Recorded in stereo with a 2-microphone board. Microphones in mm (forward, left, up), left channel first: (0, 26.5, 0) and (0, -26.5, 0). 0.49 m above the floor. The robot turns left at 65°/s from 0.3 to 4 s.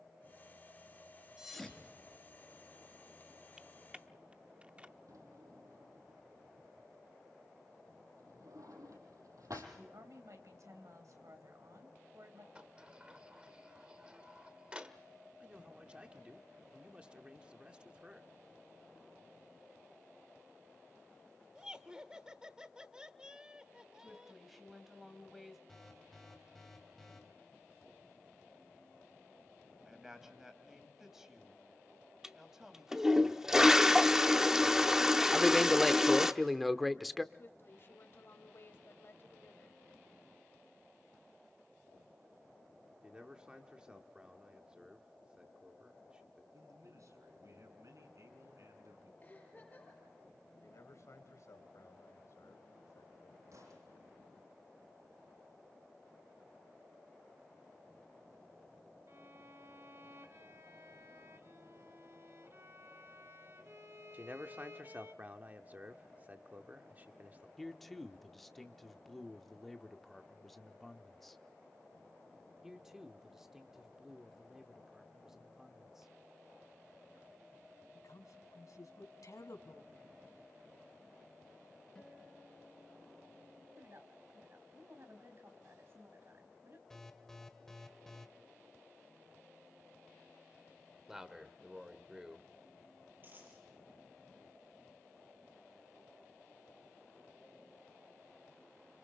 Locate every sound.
1.4 s a thud: 15° right (ahead or behind), 3.5 m; by 2.4 s 55° left (ahead or behind), 3.5 m
3.6 s typing on a keyboard: 10° right (ahead or behind), 0.5 m; by 5.0 s 20° right (ahead or behind), 0.5 m
5.1 s a drawer: 75° right (ahead or behind), 4.5 m
9.8 s a woman speaking: 65° right (ahead or behind), 3 m
12.6 s a sliding door: 20° right (ahead or behind), 1.2 m
15.4 s a man speaking: 20° right (ahead or behind), 1.3 m
21.6 s laughter: 15° right (ahead or behind), 1.1 m
24.0 s a woman speaking: centre (ahead or behind), 2.5 m
25.7 s an alarm: 5° left (ahead or behind), 4 m
29.9 s a man speaking: 10° right (ahead or behind), 3.5 m
32.2 s a toilet flushing: 10° right (ahead or behind), 0.9 m
35.3 s a man speaking: centre (ahead or behind), 0.9 m
37.3 s a woman speaking: 45° left (ahead or behind), 2.5 m
43.0 s a man speaking: 15° right (ahead or behind), 1.5 m
46.5 s a man speaking: 75° right (ahead or behind), 5.5 m
49.2 s a giggle: 30° left (ahead or behind), 8.5 m
50.6 s a man speaking: 65° left (ahead or behind), 3 m
53.5 s a thud: 75° right (ahead or behind), 7.5 m
59.1 s a violin: 55° right (ahead or behind), 1.4 m
64.1 s a man speaking: 30° right (ahead or behind), 1.1 m
67.6 s a man speaking: 5° left (ahead or behind), 1.0 m
72.6 s a man speaking: 5° right (ahead or behind), 0.9 m
78.0 s a man speaking: 75° left (ahead or behind), 4 m
82.0 s a guitar: 10° left (ahead or behind), 5.5 m
83.8 s a woman speaking: 45° right (ahead or behind), 4 m
86.9 s an alarm: 10° left (ahead or behind), 1.8 m
91.1 s a man speaking: 10° right (ahead or behind), 1.9 m
93.2 s a dropped coin: 35° right (ahead or behind), 5.5 m